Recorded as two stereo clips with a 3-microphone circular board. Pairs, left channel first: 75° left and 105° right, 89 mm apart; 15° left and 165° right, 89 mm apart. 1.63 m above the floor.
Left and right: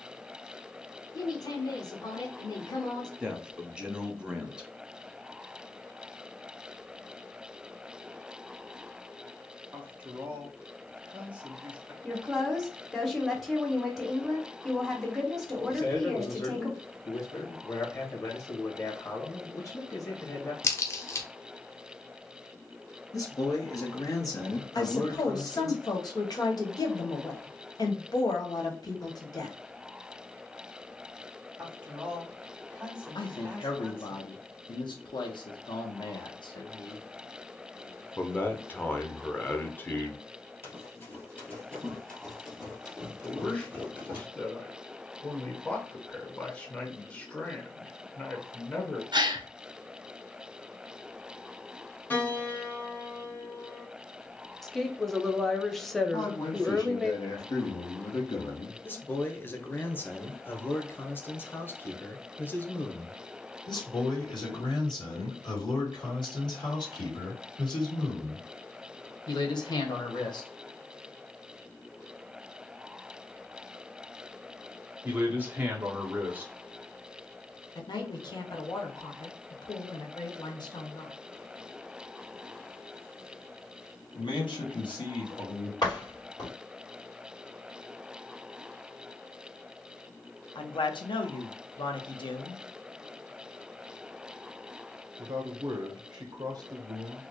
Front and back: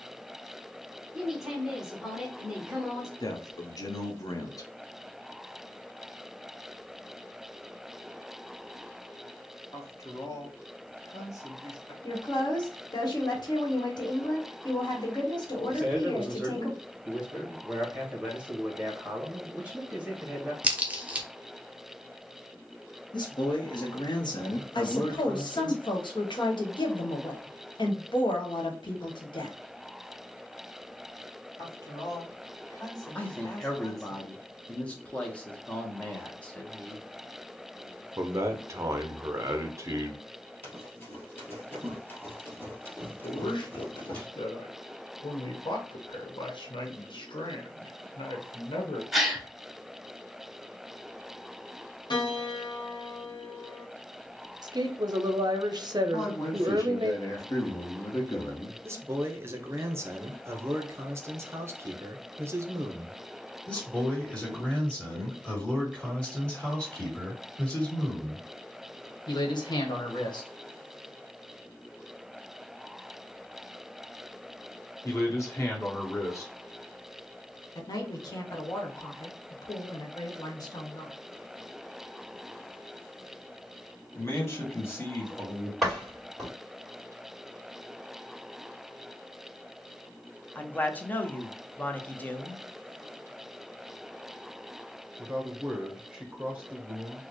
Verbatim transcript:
Death of General Grant. After all, your clothes, those you left here when you went to England, you will have the goodness to order Peters to take a... He whispered, when our path had led us into a damp hollow, which looked as if it had left... This boy is a grandson. I suppose some folks were trying to give them away and bore a lot of people to death. After all, I think everybody in this place has gone mad, said he. From that time, her attitude... The worst was that I only bought the pair last night in the Strand, and I've never... Skeet was a little Irish setter who early made... that afternoon with a gun. This boy is a grandson of Lord Conniston's housekeeper, Missus Moon. This boy is a grandson of Lord Conniston's housekeeper, Missus Moon. He laid his hand on her wrist. He laid his hand on her wrist. At night we camp at a water pocket, a pool, and a great limestone rock. A man should conceive of a... I'm glad to know you, Montague Doon. Without a word, she crossed the room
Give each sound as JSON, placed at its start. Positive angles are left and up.
{"t": 1.1, "sound": "a woman speaking", "azimuth_deg": 110, "distance_m": 1.1}
{"t": 3.2, "sound": "a man speaking", "azimuth_deg": -25, "distance_m": 0.9}
{"t": 9.7, "sound": "a man speaking", "azimuth_deg": -30, "distance_m": 1.1}
{"t": 12.0, "sound": "a woman speaking", "azimuth_deg": -20, "distance_m": 1.3}
{"t": 15.7, "sound": "a man speaking", "azimuth_deg": 120, "distance_m": 1.5}
{"t": 20.6, "sound": "a crack", "azimuth_deg": 120, "distance_m": 0.8}
{"t": 23.1, "sound": "a man speaking", "azimuth_deg": 35, "distance_m": 0.8}
{"t": 24.8, "sound": "a woman speaking", "azimuth_deg": 35, "distance_m": 1.2}
{"t": 31.6, "sound": "a man speaking", "azimuth_deg": -25, "distance_m": 1.6}
{"t": 33.1, "sound": "a man speaking", "azimuth_deg": 90, "distance_m": 0.7}
{"t": 38.2, "sound": "a man speaking", "azimuth_deg": 140, "distance_m": 0.6}
{"t": 40.6, "sound": "running footsteps", "azimuth_deg": 50, "distance_m": 1.8}
{"t": 43.2, "sound": "a man speaking", "azimuth_deg": 0, "distance_m": 1.1}
{"t": 49.1, "sound": "a gasp", "azimuth_deg": -75, "distance_m": 0.8}
{"t": 52.1, "sound": "a piano", "azimuth_deg": 10, "distance_m": 1.1}
{"t": 54.6, "sound": "a woman speaking", "azimuth_deg": 160, "distance_m": 0.6}
{"t": 56.1, "sound": "a man speaking", "azimuth_deg": 55, "distance_m": 0.9}
{"t": 58.8, "sound": "a man speaking", "azimuth_deg": 135, "distance_m": 0.7}
{"t": 63.7, "sound": "a man speaking", "azimuth_deg": 90, "distance_m": 2.5}
{"t": 69.3, "sound": "a man speaking", "azimuth_deg": 45, "distance_m": 1.1}
{"t": 75.0, "sound": "a man speaking", "azimuth_deg": -40, "distance_m": 1.5}
{"t": 77.8, "sound": "a man speaking", "azimuth_deg": 50, "distance_m": 1.2}
{"t": 84.2, "sound": "a man speaking", "azimuth_deg": 75, "distance_m": 1.8}
{"t": 85.8, "sound": "a door slam", "azimuth_deg": 105, "distance_m": 2.0}
{"t": 90.5, "sound": "a man speaking", "azimuth_deg": 85, "distance_m": 0.7}
{"t": 95.2, "sound": "a man speaking", "azimuth_deg": -90, "distance_m": 0.7}